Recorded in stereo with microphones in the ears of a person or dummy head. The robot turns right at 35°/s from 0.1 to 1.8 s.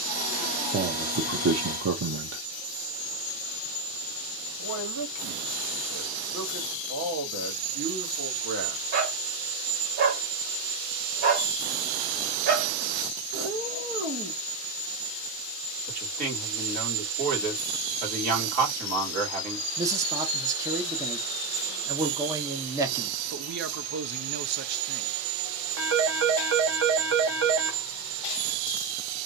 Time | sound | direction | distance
0.7 | a man speaking | 130° right | 1.3 m
4.6 | a man speaking | 75° right (ahead or behind) | 1.9 m
8.9 | a dog barking | 55° right (ahead or behind) | 2.5 m
13.3 | a cat meowing | 55° right (ahead or behind) | 2.5 m
15.9 | a man speaking | 50° right (ahead or behind) | 3.5 m
19.8 | a man speaking | 20° right (ahead or behind) | 1.4 m
23.3 | a man speaking | 60° right (ahead or behind) | 1.2 m
25.8 | a phone ringing | 75° right (ahead or behind) | 2 m